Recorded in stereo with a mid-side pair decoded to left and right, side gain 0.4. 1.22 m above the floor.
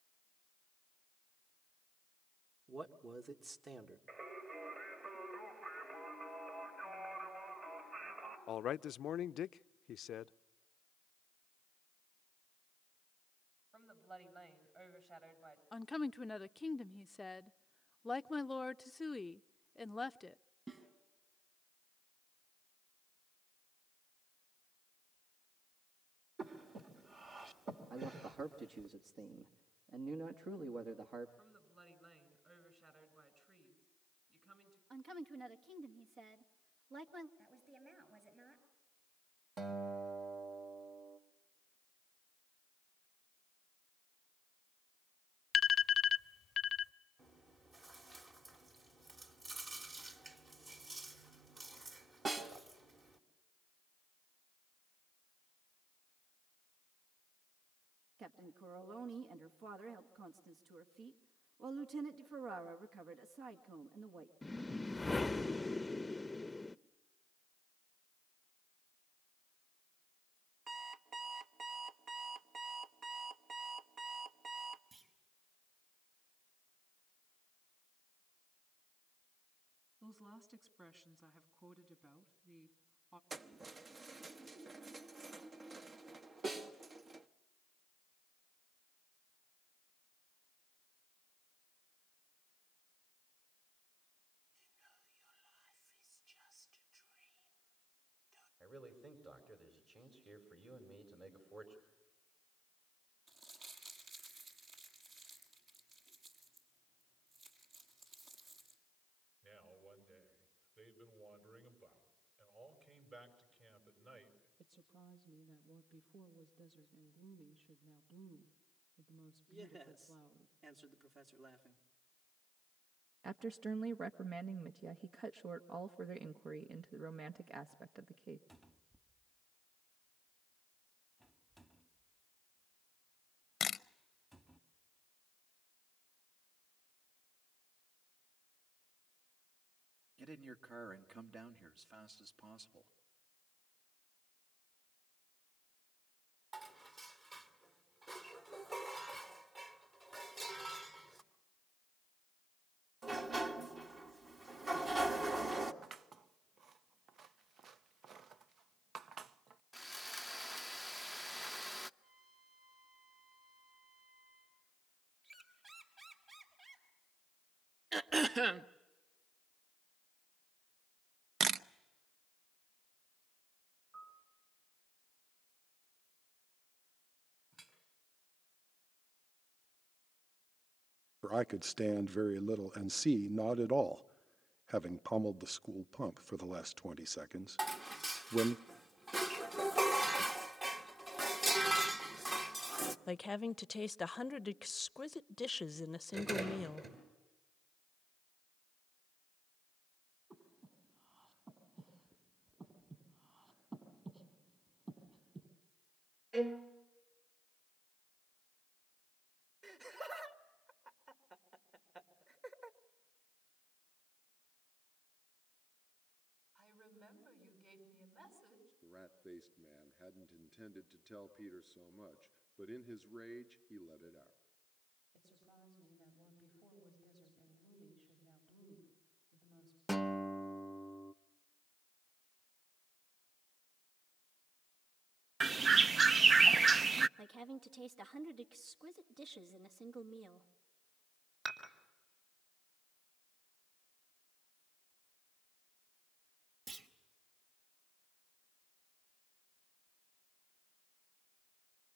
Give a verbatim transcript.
What was its standard? All right this morning, Dick, he said. From the bloody lane, overshadowed by... On coming to another kingdom, he said, like my lord Tsui, and left it. I left the harp to choose its theme, and knew not truly whether the harp... From the bloody lane, overshadowed by trees, you come into... On coming to another kingdom, he said, like my... That was the amount, was it not? Captain Corleone and her father helped Constance to her feet, while Lieutenant de Ferrara recovered a side comb and the white... Those last expressions I have quoted about, the... I really think, Doctor, there's a chance here for you and me to make a fortune. Now, one day, they'd been wandering about, and all came back to camp at night. It surprised me that what before was desert and gloomy should now bloom with the most beautiful yes, flowers. Answered the professor, laughing. After sternly reprimanding Mitya, he cut short all further inquiry into the romantic aspect of the case. Get in your car and come down here as fast as possible. For I could stand very little and see not at all, having pummeled the school pump for the last twenty seconds, when... Like having to taste a hundred exquisite dishes in a single meal. Remember, you gave me a message. The rat-faced man hadn't intended to tell Peter so much, but in his rage, he let it out. It surprised me that what before was desert and gloomy should now bloom with the most... Like having to taste a hundred exquisite dishes in a single meal.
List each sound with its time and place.
2.7 s a man speaking: 45° right, 2.0 m
4.1 s singing: 45° right, 5.5 m
8.5 s a man speaking: 65° left, 0.5 m
13.7 s a woman speaking: 45° right, 7.5 m
15.7 s a woman speaking: 15° left, 0.6 m
20.7 s a snare drum: 30° right, 5 m
26.4 s breathing: 60° right, 2.5 m
27.9 s a man speaking: 60° right, 1.6 m
31.4 s a woman speaking: 35° right, 6.5 m
34.9 s a woman speaking: 70° right, 2.0 m
37.4 s a woman speaking: 35° right, 7 m
39.6 s a guitar: 60° right, 2.5 m
45.5 s an alarm: 55° left, 0.6 m
47.2 s chewing: 45° right, 2.5 m
52.2 s a snare drum: 50° right, 2.5 m
58.2 s a woman speaking: 70° right, 1.6 m
64.4 s a whoosh: 15° left, 0.7 m
70.7 s an alarm clock: 60° right, 1.0 m
74.9 s a clunk: 40° right, 6 m
80.0 s a woman speaking: 25° right, 2.5 m
83.3 s keys jangling: 45° right, 0.9 m
86.4 s a snare drum: 60° right, 3 m
94.5 s whispering: 50° right, 3.5 m
98.6 s a man speaking: 45° right, 4.5 m
103.3 s crumpling: 65° right, 5.5 m
109.4 s a man speaking: 55° right, 7 m
114.6 s a woman speaking: 70° right, 1.8 m
119.5 s a man speaking: 50° right, 2.5 m
123.2 s a woman speaking: 55° right, 0.9 m
128.5 s a cupboard door: 25° right, 2 m
133.6 s a camera shutter: 45° left, 0.7 m
140.2 s a man speaking: 50° right, 1.7 m
146.5 s dishes clattering: 40° right, 2.5 m
153.0 s a sliding door: 45° right, 2 m
155.8 s scissors: 60° right, 0.6 m
159.7 s sawing: 10° right, 0.6 m
162.0 s a trumpet: 65° right, 6 m
165.2 s a squeak: 45° right, 5 m
167.9 s throat clearing: 40° right, 0.7 m
171.4 s a camera shutter: 65° right, 0.6 m
173.9 s a piano: 45° right, 9.5 m
177.5 s dripping: 40° right, 5.5 m
181.2 s a man speaking: 25° right, 0.6 m
187.6 s dishes clattering: 30° right, 1.3 m
193.1 s a woman speaking: 25° left, 0.7 m
196.1 s a rattle: 50° right, 7 m
200.3 s breathing: 30° right, 6.5 m
206.3 s a violin: 25° right, 3 m
209.6 s laughter: 40° right, 2.5 m
216.6 s a woman speaking: 55° right, 9 m
218.8 s a man speaking: 20° right, 2.5 m
225.1 s a woman speaking: 60° right, 7 m
229.9 s a guitar: 5° right, 0.9 m
235.4 s a bird: 45° right, 0.5 m
237.2 s a woman speaking: 65° right, 1.9 m
241.4 s dishes clattering: 60° right, 3.5 m
246.7 s a clunk: 65° right, 2 m